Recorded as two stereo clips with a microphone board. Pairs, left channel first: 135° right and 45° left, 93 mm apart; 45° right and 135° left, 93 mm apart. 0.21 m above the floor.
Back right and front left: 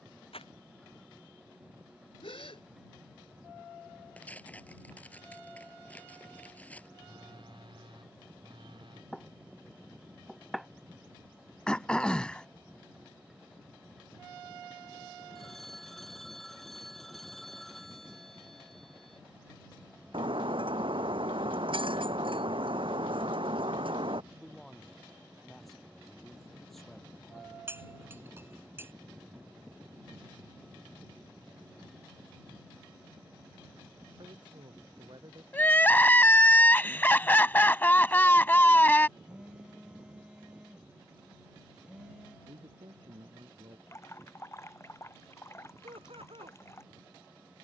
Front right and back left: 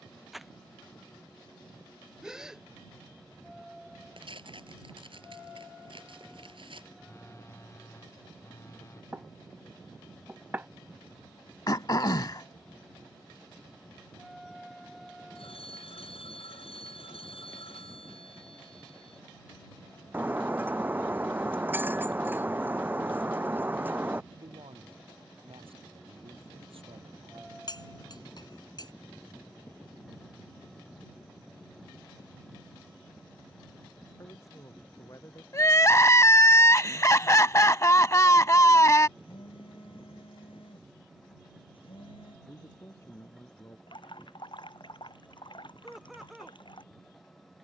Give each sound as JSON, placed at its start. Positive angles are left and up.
{"t": 0.3, "sound": "crumpling", "azimuth_deg": -135}
{"t": 2.2, "sound": "a gasp", "azimuth_deg": -140}
{"t": 4.2, "sound": "tearing paper", "azimuth_deg": 150}
{"t": 7.0, "sound": "a phone buzzing", "azimuth_deg": 15}
{"t": 9.1, "sound": "knocking", "azimuth_deg": 130}
{"t": 11.7, "sound": "throat clearing", "azimuth_deg": -60}
{"t": 15.3, "sound": "a phone ringing", "azimuth_deg": -50}
{"t": 20.1, "sound": "breaking glass", "azimuth_deg": 65}
{"t": 24.3, "sound": "a man speaking", "azimuth_deg": 135}
{"t": 27.7, "sound": "cutlery clinking", "azimuth_deg": -15}
{"t": 34.2, "sound": "a man speaking", "azimuth_deg": 10}
{"t": 35.5, "sound": "crying", "azimuth_deg": -80}
{"t": 39.2, "sound": "a phone buzzing", "azimuth_deg": -35}
{"t": 42.5, "sound": "a man speaking", "azimuth_deg": 15}
{"t": 43.9, "sound": "dripping", "azimuth_deg": -75}
{"t": 45.8, "sound": "laughter", "azimuth_deg": 50}